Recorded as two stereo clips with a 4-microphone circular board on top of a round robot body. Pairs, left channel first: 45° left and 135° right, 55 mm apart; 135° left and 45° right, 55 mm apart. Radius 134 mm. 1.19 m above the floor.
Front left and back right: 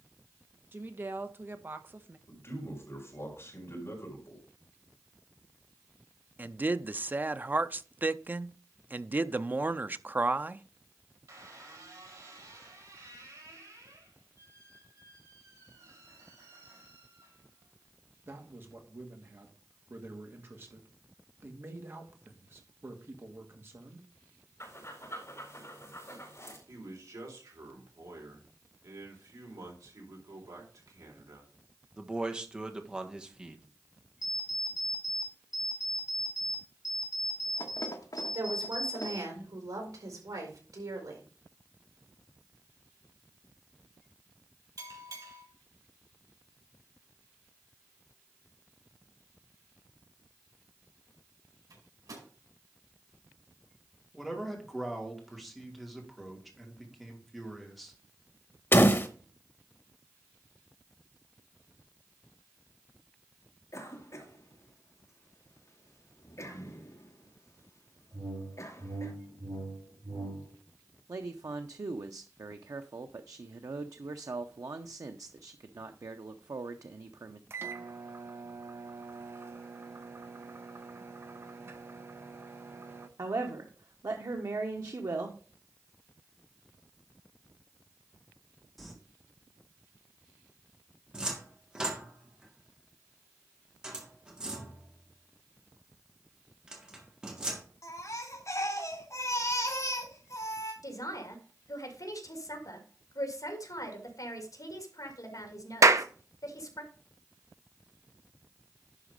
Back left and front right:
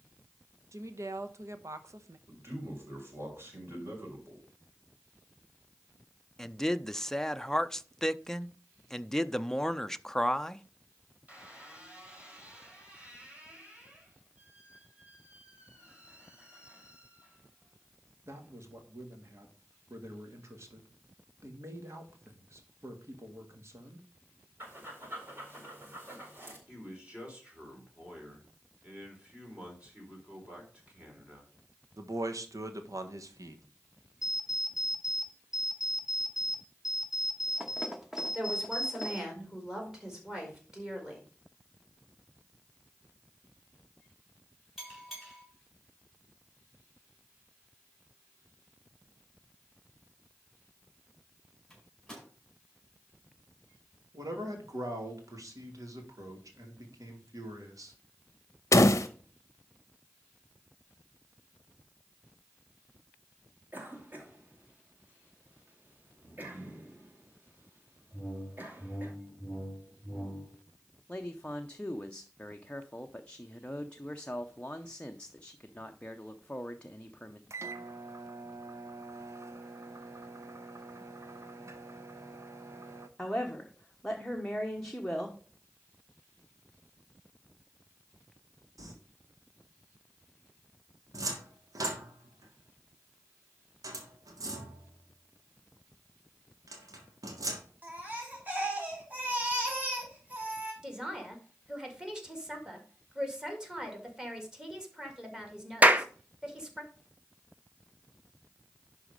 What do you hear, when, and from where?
0.7 s a woman speaking: 80° right, 1.0 m
2.3 s a man speaking: straight ahead, 5 m
6.4 s a man speaking: 150° right, 0.7 m
11.3 s a squeak: 115° right, 5.5 m
18.3 s a man speaking: 85° right, 1.9 m
24.6 s breathing: 5° left, 4.5 m
26.7 s a man speaking: 115° right, 4 m
32.0 s a man speaking: 60° right, 1.4 m
34.2 s an alarm clock: 35° left, 0.9 m
38.4 s a woman speaking: 125° right, 5 m
44.8 s a bell: 135° right, 4.5 m
51.7 s a microwave: 140° right, 5 m
54.1 s a man speaking: 45° right, 2.5 m
58.7 s a door slam: 100° left, 0.7 m
63.7 s a cough: 10° left, 2.5 m
68.1 s a whoosh: 125° right, 6.5 m
71.1 s a man speaking: 155° right, 0.6 m
77.5 s a microwave: 85° right, 0.6 m
83.2 s a woman speaking: 145° right, 1.2 m
88.8 s crumpling: 45° right, 2.5 m
91.1 s a cupboard door: 55° right, 1.8 m
97.8 s a baby crying: 15° left, 2.5 m
100.8 s a man speaking: 30° left, 2.5 m
105.8 s a clap: 105° right, 0.9 m